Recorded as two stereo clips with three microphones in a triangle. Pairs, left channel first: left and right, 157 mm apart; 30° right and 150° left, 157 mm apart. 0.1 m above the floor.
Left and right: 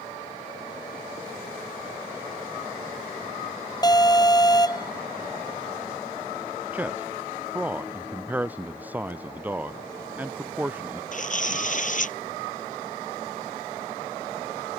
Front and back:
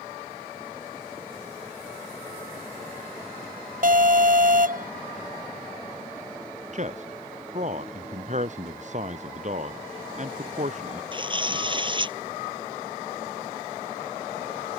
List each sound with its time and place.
3.8 s an alarm: 150° left
6.7 s a man speaking: 170° right
11.1 s tearing paper: 100° left